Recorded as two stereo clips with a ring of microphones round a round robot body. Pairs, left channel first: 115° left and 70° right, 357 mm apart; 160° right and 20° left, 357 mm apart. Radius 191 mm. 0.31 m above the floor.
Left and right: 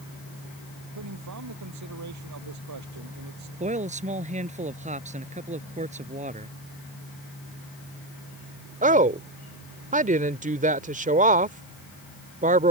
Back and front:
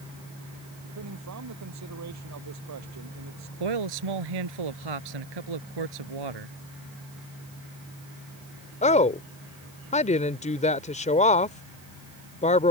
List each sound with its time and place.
0.9 s a man speaking: 25° right
3.6 s a man speaking: 5° left
8.8 s a woman speaking: 110° right